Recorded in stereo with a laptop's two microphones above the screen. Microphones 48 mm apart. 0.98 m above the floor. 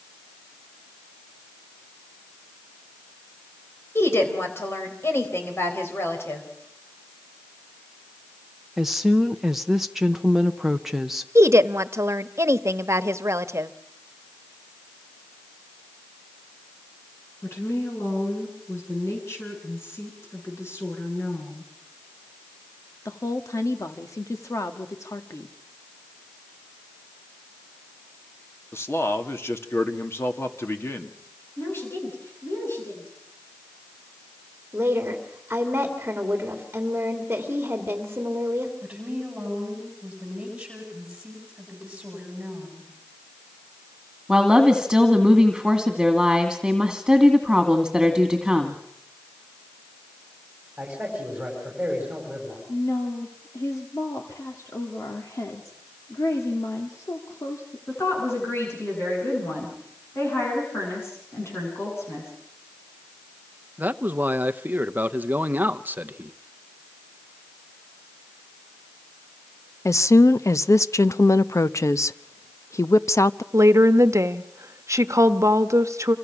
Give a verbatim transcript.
He didn't want to learn anything about his relative. As soon as this gentleman approaches, he didn't want to learn anything about his relative. For to me alone was the nature and seat of the disorder known. The whole tiny body seemed to throb with its heartbeat. The Slav is just girding himself up to begin. No, she didn't. Really, she didn't. Later, I met Colonel Woodruff and learned that he had been similarly. For to me alone was the nature and seat of the disorder known. While love is still the moving force of their lives, they must study the problems that are due to come. I expect he was right, for fairies don't live long. No, his ball passed over our heads, grazing mine so close. The thought was agreed to be a very good one. They hired a furnace and turned goldsmith. That was why I feared about his going out, said he. As soon as this gentleman approaches, he whips out the... Later in the day, she called Baldos to her...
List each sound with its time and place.
4.0 s a woman speaking: 55° left (ahead or behind), 4 m
8.8 s a woman speaking: 5° right (ahead or behind), 0.7 m
11.3 s a woman speaking: 65° right (ahead or behind), 1.1 m
17.4 s a woman speaking: 55° left (ahead or behind), 9.5 m
23.1 s a woman speaking: 80° left, 1.5 m
28.7 s a man speaking: 55° left (ahead or behind), 2 m
31.6 s a woman speaking: 50° left (ahead or behind), 9 m
34.7 s a woman speaking: 30° right (ahead or behind), 2.5 m
38.8 s a woman speaking: 15° right (ahead or behind), 9 m
44.3 s a woman speaking: 10° right (ahead or behind), 2 m
50.8 s a man speaking: 15° right (ahead or behind), 5 m
52.7 s a woman speaking: 80° left, 2 m
57.9 s a woman speaking: 60° left (ahead or behind), 8.5 m
63.8 s a man speaking: 35° right (ahead or behind), 0.7 m
69.8 s a woman speaking: 70° left (ahead or behind), 0.8 m
73.5 s a woman speaking: 75° right (ahead or behind), 1.1 m